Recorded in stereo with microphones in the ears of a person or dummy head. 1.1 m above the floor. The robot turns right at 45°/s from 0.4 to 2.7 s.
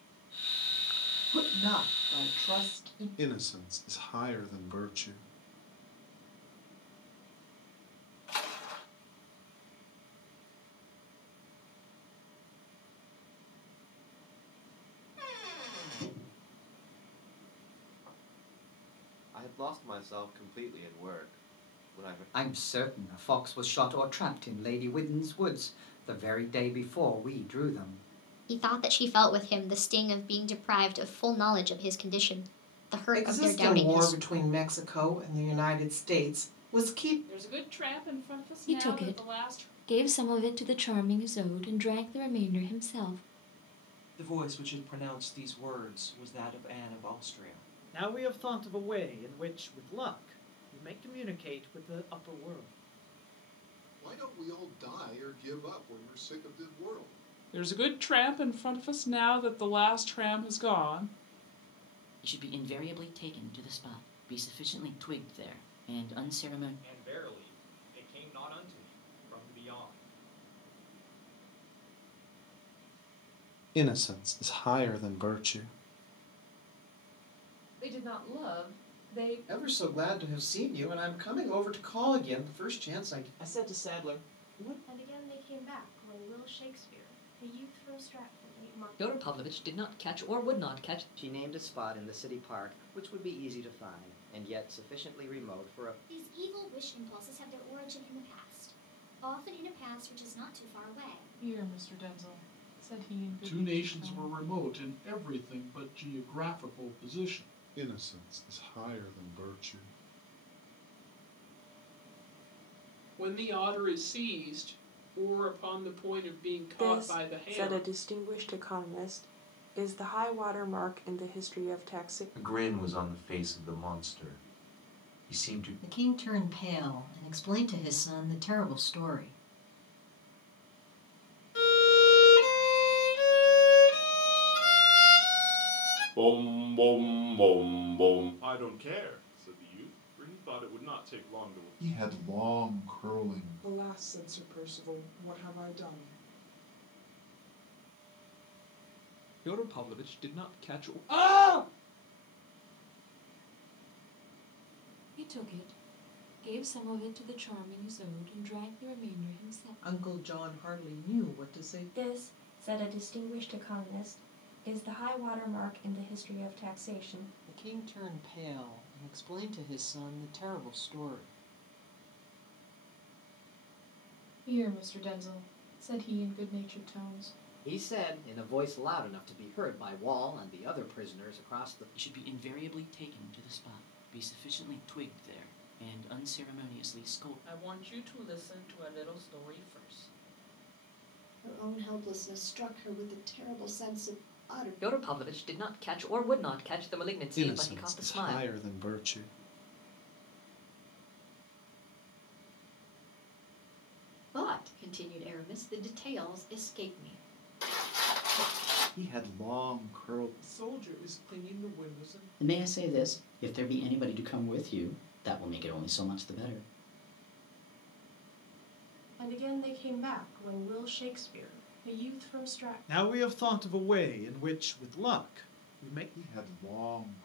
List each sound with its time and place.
1.3 s a woman speaking: 65° right (ahead or behind), 1.5 m; by 3.1 s 10° right (ahead or behind), 1.5 m
3.2 s a man speaking: 65° left (ahead or behind), 1.0 m
8.3 s a splash: 60° left (ahead or behind), 1.0 m
15.2 s a squeak: 25° right (ahead or behind), 1.9 m
19.3 s a man speaking: 15° right (ahead or behind), 0.8 m
22.3 s a man speaking: 50° left (ahead or behind), 1.0 m
28.5 s a woman speaking: 85° left, 0.7 m
33.1 s a woman speaking: 45° right (ahead or behind), 1.6 m
37.3 s a woman speaking: 40° right (ahead or behind), 1.5 m
38.7 s a woman speaking: 35° left (ahead or behind), 0.5 m
44.2 s a woman speaking: 40° left (ahead or behind), 1.1 m
47.9 s a man speaking: centre (ahead or behind), 0.8 m
54.0 s a man speaking: 50° right (ahead or behind), 1.4 m
57.5 s a woman speaking: 25° left (ahead or behind), 0.6 m
62.2 s a man speaking: 25° left (ahead or behind), 0.8 m
66.8 s a man speaking: 50° right (ahead or behind), 1.6 m
73.8 s a man speaking: 25° left (ahead or behind), 0.5 m
77.8 s a woman speaking: 15° right (ahead or behind), 1.9 m
79.5 s a man speaking: 30° right (ahead or behind), 1.6 m
83.4 s a woman speaking: 15° right (ahead or behind), 0.8 m
84.9 s a woman speaking: centre (ahead or behind), 2 m
89.0 s a man speaking: 25° left (ahead or behind), 0.8 m
91.2 s a man speaking: 5° right (ahead or behind), 0.6 m
96.1 s a woman speaking: 45° right (ahead or behind), 1.6 m
101.4 s a woman speaking: 5° left (ahead or behind), 1.5 m
103.3 s a man speaking: centre (ahead or behind), 2 m
107.8 s a man speaking: 35° right (ahead or behind), 0.5 m
113.2 s a woman speaking: 45° right (ahead or behind), 1.4 m
116.8 s a woman speaking: 10° right (ahead or behind), 0.7 m
122.3 s a man speaking: 5° left (ahead or behind), 1.2 m
125.8 s a woman speaking: 65° left (ahead or behind), 1.5 m
131.6 s a violin: 55° left (ahead or behind), 1.2 m
136.2 s singing: 20° right (ahead or behind), 0.6 m
138.4 s a man speaking: 35° right (ahead or behind), 0.6 m
141.8 s a man speaking: 25° right (ahead or behind), 0.9 m
143.6 s a woman speaking: 55° right (ahead or behind), 1.0 m
149.4 s a man speaking: 30° left (ahead or behind), 0.5 m
151.1 s a scream: 30° left (ahead or behind), 0.9 m
155.2 s a woman speaking: 70° right (ahead or behind), 1.0 m
159.8 s a woman speaking: 55° left (ahead or behind), 0.8 m
161.9 s a woman speaking: 30° right (ahead or behind), 0.9 m
167.5 s a woman speaking: 20° right (ahead or behind), 0.6 m
174.5 s a woman speaking: 10° left (ahead or behind), 1.6 m
177.7 s a man speaking: 60° left (ahead or behind), 0.8 m
181.9 s a man speaking: 45° left (ahead or behind), 1.0 m
187.4 s a woman speaking: centre (ahead or behind), 1.7 m
191.4 s a woman speaking: 40° right (ahead or behind), 1.5 m
194.8 s a man speaking: 5° left (ahead or behind), 1.0 m
197.4 s a man speaking: 40° left (ahead or behind), 0.6 m
204.3 s a woman speaking: 5° right (ahead or behind), 1.7 m
207.6 s footsteps: 50° left (ahead or behind), 1.7 m; by 208.9 s 45° left (ahead or behind), 1.6 m
209.0 s a man speaking: 5° right (ahead or behind), 0.7 m
210.4 s a woman speaking: 35° right (ahead or behind), 1.5 m
212.4 s a man speaking: 65° left (ahead or behind), 0.9 m
219.2 s a woman speaking: 75° right (ahead or behind), 1.1 m
222.9 s a man speaking: 50° left (ahead or behind), 0.6 m
226.2 s a man speaking: 55° left (ahead or behind), 0.7 m